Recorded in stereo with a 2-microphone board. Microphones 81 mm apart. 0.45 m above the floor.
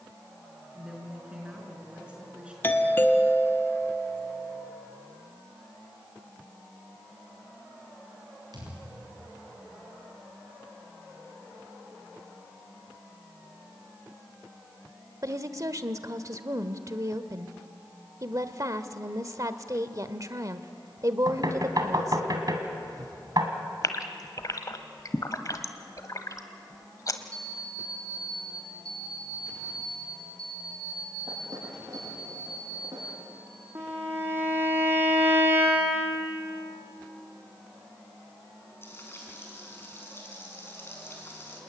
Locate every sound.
0.7 s a woman speaking: 15° right (ahead or behind), 6 m
2.6 s a doorbell: 25° left (ahead or behind), 1.4 m
8.5 s a thud: 55° right (ahead or behind), 8 m
15.2 s a woman speaking: 45° right (ahead or behind), 1.2 m
21.3 s knocking: 55° right (ahead or behind), 2.5 m
23.8 s a gasp: 45° left (ahead or behind), 1.5 m
27.3 s an alarm clock: 45° right (ahead or behind), 8.5 m
33.8 s a violin: 30° right (ahead or behind), 4 m
38.8 s frying: 30° left (ahead or behind), 5 m